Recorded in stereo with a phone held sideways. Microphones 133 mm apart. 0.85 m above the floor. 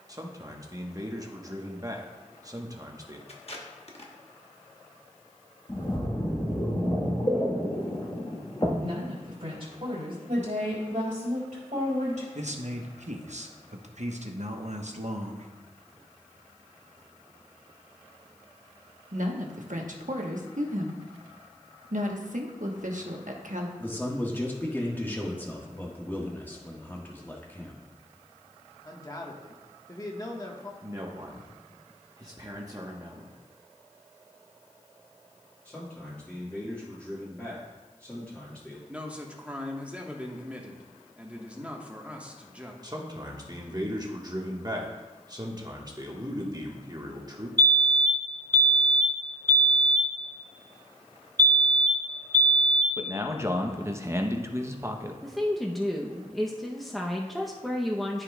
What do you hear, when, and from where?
0.1 s a man speaking: 25° right (ahead or behind), 0.8 m
3.3 s tape being pulled: 50° left (ahead or behind), 1.1 m
5.7 s a splash: 35° left (ahead or behind), 1.2 m
8.8 s a woman speaking: 45° right (ahead or behind), 3.5 m
10.3 s a woman speaking: 60° right (ahead or behind), 3.5 m
12.3 s a man speaking: 60° right (ahead or behind), 0.9 m
19.1 s a woman speaking: 75° right (ahead or behind), 1.0 m
23.8 s a man speaking: 15° left (ahead or behind), 1.2 m
28.9 s a man speaking: 25° left (ahead or behind), 1.0 m
30.8 s a man speaking: 25° right (ahead or behind), 0.9 m
35.6 s a man speaking: 10° left (ahead or behind), 1.5 m
38.9 s a man speaking: 10° right (ahead or behind), 1.0 m
42.8 s a man speaking: 30° right (ahead or behind), 1.1 m
47.6 s a fire alarm: 20° right (ahead or behind), 3.5 m
53.0 s a man speaking: 20° right (ahead or behind), 0.6 m
55.2 s a woman speaking: centre (ahead or behind), 0.6 m